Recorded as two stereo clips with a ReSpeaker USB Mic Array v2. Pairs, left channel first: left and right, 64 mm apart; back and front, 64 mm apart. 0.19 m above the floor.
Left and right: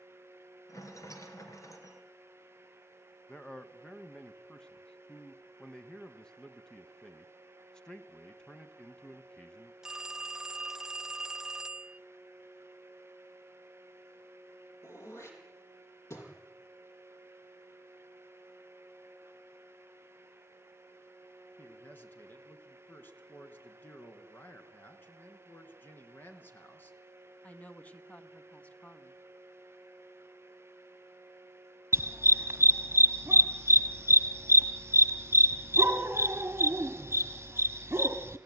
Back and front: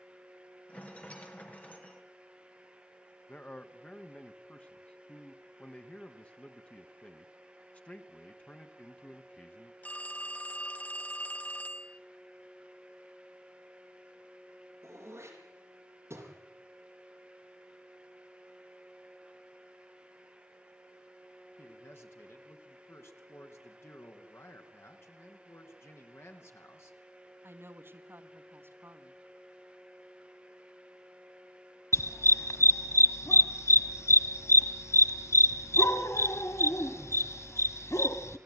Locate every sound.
0.7 s a rattle: 115° left, 3 m
3.3 s a man speaking: 145° left, 1.0 m
9.8 s a phone ringing: 165° right, 0.6 m
14.8 s throat clearing: 50° left, 5 m
21.6 s a man speaking: 140° left, 3 m
27.4 s a woman speaking: 30° left, 1.6 m
31.9 s a dog barking: 145° right, 2 m